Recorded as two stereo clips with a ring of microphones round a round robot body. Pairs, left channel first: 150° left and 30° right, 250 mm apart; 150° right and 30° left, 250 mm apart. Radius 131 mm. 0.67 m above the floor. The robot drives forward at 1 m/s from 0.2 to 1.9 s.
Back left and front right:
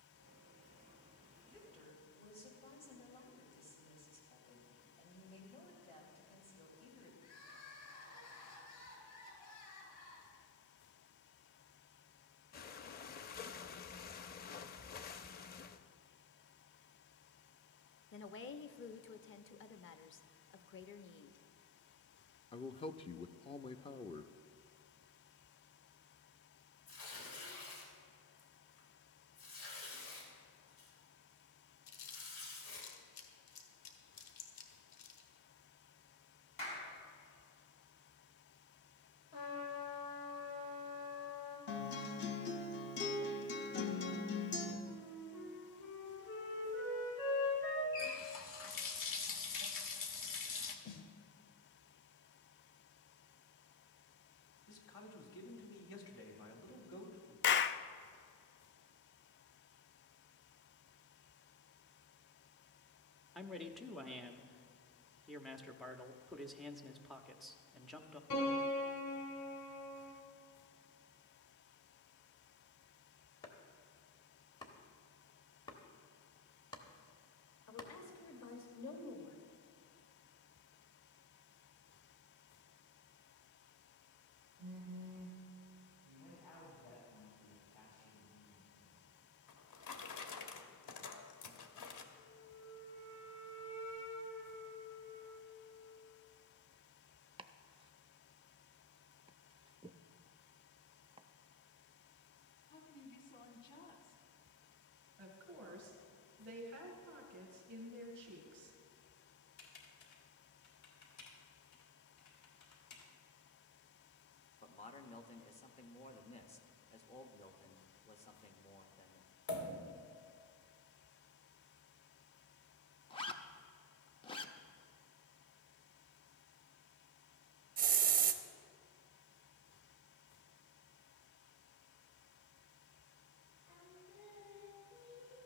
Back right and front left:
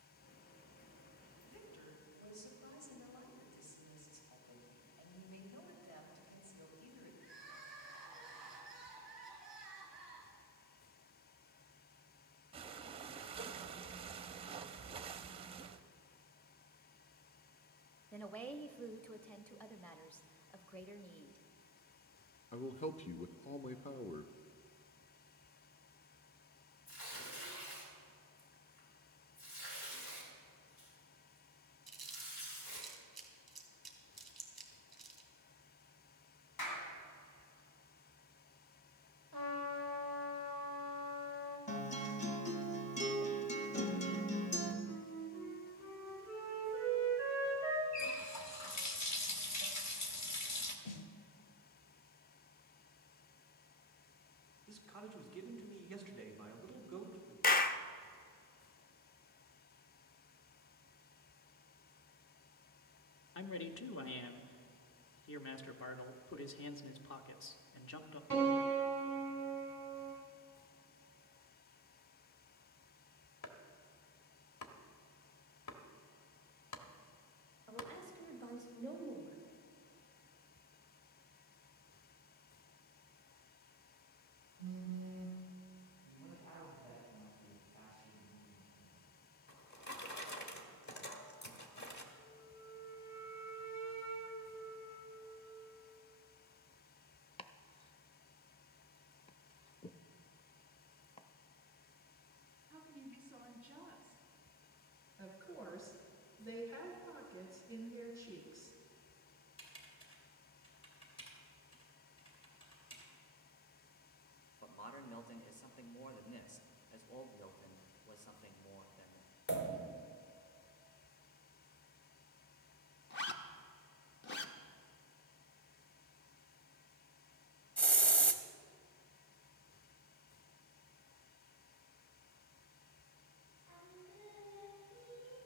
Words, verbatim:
Victor was surprised and delighted to see Missus Pepper, and he made no attempt to conceal either of them. Then away he flew to attend to other matters of greater need. I will help you with all my power. This cottage was given to me yesterday by a little goat. I'm ready too, I am. Here Master Bartle put his hands in his pockets and jumped up. I will ask you about no more. Of course, they have pockets in their cheeks. But modern Milton is something more than this, as old Milton was something more than this.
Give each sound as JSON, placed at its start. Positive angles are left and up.
{"t": 1.5, "sound": "a woman speaking", "azimuth_deg": -140, "distance_m": 3.0}
{"t": 7.2, "sound": "crying", "azimuth_deg": 120, "distance_m": 5.0}
{"t": 12.5, "sound": "breathing", "azimuth_deg": 100, "distance_m": 0.5}
{"t": 18.1, "sound": "a woman speaking", "azimuth_deg": 125, "distance_m": 0.8}
{"t": 22.5, "sound": "a man speaking", "azimuth_deg": -170, "distance_m": 0.6}
{"t": 26.9, "sound": "tearing paper", "azimuth_deg": 180, "distance_m": 3.5}
{"t": 31.9, "sound": "chewing", "azimuth_deg": 120, "distance_m": 2.0}
{"t": 36.6, "sound": "a clap", "azimuth_deg": -145, "distance_m": 4.0}
{"t": 39.3, "sound": "a trumpet", "azimuth_deg": 175, "distance_m": 3.5}
{"t": 41.7, "sound": "a guitar", "azimuth_deg": 160, "distance_m": 1.1}
{"t": 44.8, "sound": "a flute", "azimuth_deg": 160, "distance_m": 5.0}
{"t": 47.9, "sound": "a running tap", "azimuth_deg": -175, "distance_m": 1.3}
{"t": 50.9, "sound": "a snare drum", "azimuth_deg": -155, "distance_m": 0.7}
{"t": 54.7, "sound": "a man speaking", "azimuth_deg": 120, "distance_m": 2.5}
{"t": 57.4, "sound": "a clap", "azimuth_deg": 170, "distance_m": 0.5}
{"t": 63.4, "sound": "a man speaking", "azimuth_deg": -120, "distance_m": 0.9}
{"t": 68.3, "sound": "a piano", "azimuth_deg": 125, "distance_m": 3.0}
{"t": 73.4, "sound": "chopping", "azimuth_deg": -135, "distance_m": 1.1}
{"t": 77.7, "sound": "a woman speaking", "azimuth_deg": 135, "distance_m": 3.0}
{"t": 84.6, "sound": "a phone buzzing", "azimuth_deg": -115, "distance_m": 3.5}
{"t": 86.0, "sound": "a man speaking", "azimuth_deg": 145, "distance_m": 4.5}
{"t": 89.5, "sound": "a drawer", "azimuth_deg": 155, "distance_m": 1.3}
{"t": 92.1, "sound": "a flute", "azimuth_deg": 165, "distance_m": 5.0}
{"t": 97.4, "sound": "chopping", "azimuth_deg": -90, "distance_m": 0.5}
{"t": 102.7, "sound": "a woman speaking", "azimuth_deg": 110, "distance_m": 2.0}
{"t": 105.2, "sound": "a woman speaking", "azimuth_deg": -75, "distance_m": 3.5}
{"t": 109.6, "sound": "typing on a keyboard", "azimuth_deg": 140, "distance_m": 3.0}
{"t": 114.6, "sound": "a man speaking", "azimuth_deg": -170, "distance_m": 1.1}
{"t": 119.5, "sound": "a pop", "azimuth_deg": 165, "distance_m": 1.3}
{"t": 123.1, "sound": "a zipper", "azimuth_deg": -150, "distance_m": 0.8}
{"t": 127.8, "sound": "a hiss", "azimuth_deg": -65, "distance_m": 0.7}
{"t": 133.7, "sound": "singing", "azimuth_deg": 170, "distance_m": 4.5}